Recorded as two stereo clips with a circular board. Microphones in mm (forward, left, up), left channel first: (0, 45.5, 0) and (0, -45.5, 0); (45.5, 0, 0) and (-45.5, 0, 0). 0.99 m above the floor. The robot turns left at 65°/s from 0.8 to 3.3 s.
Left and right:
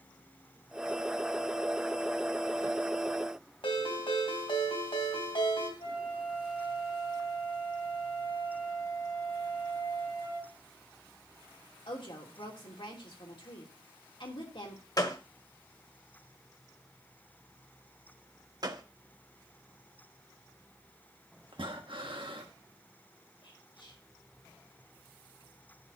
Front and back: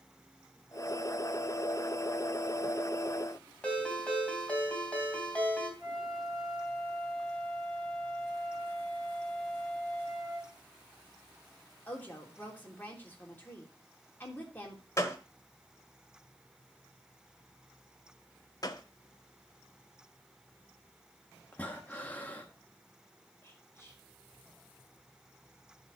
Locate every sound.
3.6 s a ringtone: 75° left, 2.5 m
5.8 s a flute: 90° left, 5 m
11.9 s a woman speaking: 70° left, 3 m
15.0 s a gunshot: 50° left, 1.2 m
18.6 s a gunshot: 45° right, 0.9 m
21.5 s breathing: 70° right, 1.3 m
23.4 s whispering: 65° left, 4 m